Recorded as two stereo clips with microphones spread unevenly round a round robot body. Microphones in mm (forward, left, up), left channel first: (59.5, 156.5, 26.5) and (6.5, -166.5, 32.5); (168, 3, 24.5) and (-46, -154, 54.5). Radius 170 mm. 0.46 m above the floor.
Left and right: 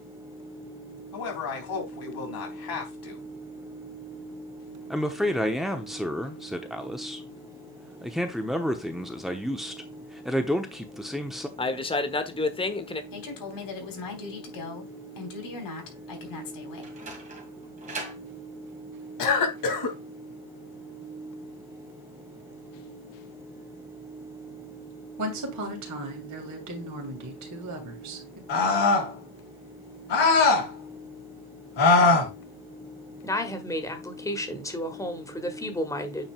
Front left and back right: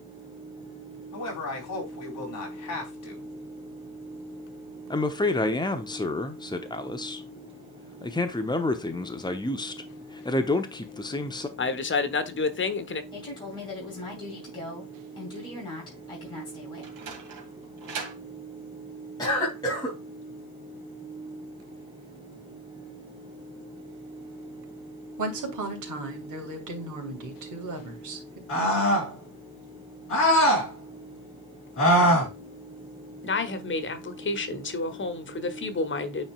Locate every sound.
1.1 s a man speaking: 65° left, 4 m
4.9 s a man speaking: 10° right, 0.9 m
11.6 s a man speaking: 10° left, 1.2 m
13.1 s a woman speaking: 110° left, 3.5 m
16.8 s a sliding door: 170° right, 2 m
19.2 s a cough: 115° left, 3 m
25.2 s a woman speaking: 140° right, 3 m
28.5 s a scream: 85° left, 6 m
33.2 s a woman speaking: straight ahead, 1.4 m